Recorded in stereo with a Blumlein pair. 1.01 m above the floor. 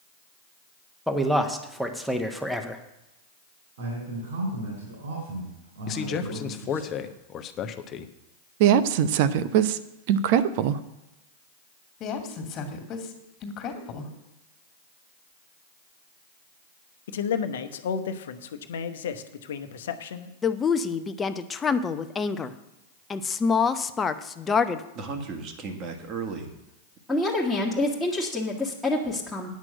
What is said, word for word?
But we lost Fort Slater forever. I have been complimented often. You see, Jefferson's forte, or specialty, the absence of it was incredible. The absence of it was incredible. It eliminates all difference which may exist between a perception. The woozy began to tremble with anger, and small sparks darted. The hunters came back early. On the other hand, it is interesting that this Oedipus come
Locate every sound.
1.1 s a man speaking: straight ahead, 1.2 m
3.8 s a man speaking: 60° right, 3.5 m
5.9 s a man speaking: 30° left, 1.0 m
8.6 s a woman speaking: 50° right, 0.7 m
12.0 s a woman speaking: 30° left, 2.5 m
17.1 s a man speaking: 60° left, 1.0 m
20.4 s a woman speaking: 20° left, 0.7 m
24.9 s a man speaking: 35° right, 1.7 m
27.1 s a woman speaking: 5° left, 1.6 m